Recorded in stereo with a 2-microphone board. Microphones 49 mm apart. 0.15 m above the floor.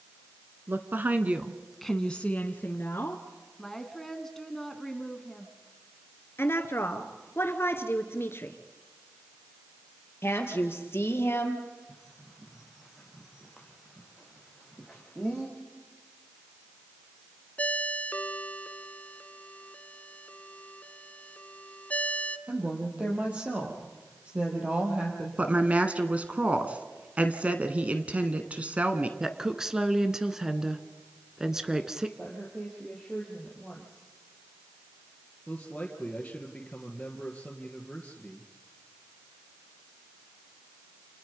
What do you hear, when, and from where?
0.7 s a woman speaking: 50° right (ahead or behind), 1.7 m; by 3.2 s 50° left (ahead or behind), 2 m
3.6 s a woman speaking: 10° left (ahead or behind), 1.7 m
6.4 s a woman speaking: 50° left (ahead or behind), 2 m
10.2 s a woman speaking: 55° left (ahead or behind), 3.5 m
11.9 s a bird: 5° right (ahead or behind), 5 m
17.6 s a ringtone: 30° left (ahead or behind), 0.7 m
22.5 s a woman speaking: 25° right (ahead or behind), 5.5 m
25.4 s a woman speaking: 25° right (ahead or behind), 1.6 m
29.2 s a woman speaking: 10° right (ahead or behind), 1.4 m
32.2 s a woman speaking: 5° right (ahead or behind), 4 m
35.5 s a man speaking: 20° left (ahead or behind), 2.5 m